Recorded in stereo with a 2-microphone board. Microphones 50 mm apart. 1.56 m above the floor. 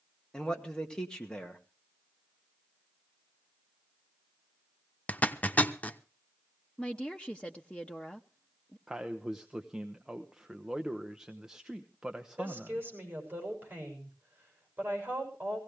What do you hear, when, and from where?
0.3 s a man speaking: 15° left (ahead or behind), 1.9 m
5.1 s a zipper: 30° left (ahead or behind), 0.8 m
6.8 s a woman speaking: 15° left (ahead or behind), 0.7 m
8.9 s a man speaking: 15° right (ahead or behind), 0.9 m
12.4 s a woman speaking: 35° right (ahead or behind), 6.5 m